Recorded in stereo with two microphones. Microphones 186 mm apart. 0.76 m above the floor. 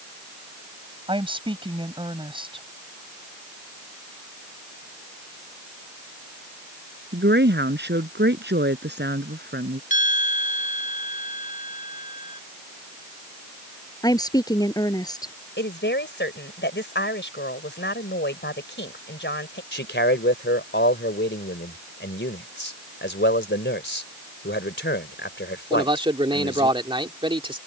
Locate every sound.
1.1 s a woman speaking: 25° right (ahead or behind)
7.1 s a woman speaking: 70° right (ahead or behind)
9.9 s a bell: 45° left (ahead or behind)
14.0 s a woman speaking: 20° left (ahead or behind)
15.6 s a woman speaking: 75° left (ahead or behind)
19.7 s a man speaking: 75° left (ahead or behind)
25.7 s a man speaking: 25° right (ahead or behind)